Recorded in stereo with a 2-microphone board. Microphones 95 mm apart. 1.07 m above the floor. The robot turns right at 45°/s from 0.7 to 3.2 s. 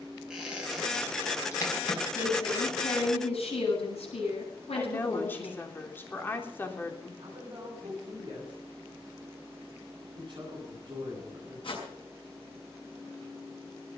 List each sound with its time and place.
0.3 s a squeak: 5° right (ahead or behind), 7 m; by 2.0 s 50° left (ahead or behind), 7 m
2.1 s a woman speaking: 45° left, 9.5 m; by 5.6 s 90° left, 9.5 m
4.7 s a woman speaking: 20° left (ahead or behind), 3 m
7.2 s a man speaking: 50° right (ahead or behind), 10 m
11.6 s a whoosh: 60° left (ahead or behind), 6.5 m